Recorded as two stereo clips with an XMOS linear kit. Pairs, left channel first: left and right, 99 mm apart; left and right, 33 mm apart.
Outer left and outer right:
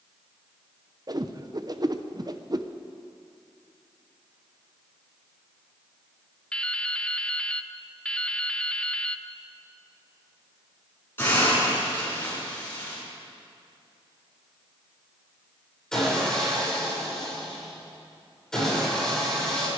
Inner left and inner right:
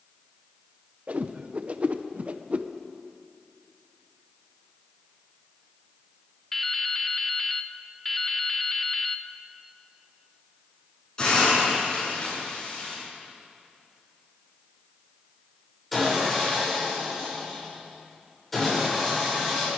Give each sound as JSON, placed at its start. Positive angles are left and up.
{"t": 1.1, "sound": "a whoosh", "side_deg": -45, "distance_m": 0.7}
{"t": 6.5, "sound": "dripping", "side_deg": 10, "distance_m": 0.5}
{"t": 11.2, "sound": "a hiss", "side_deg": 25, "distance_m": 8.0}
{"t": 15.9, "sound": "sawing", "side_deg": 5, "distance_m": 6.0}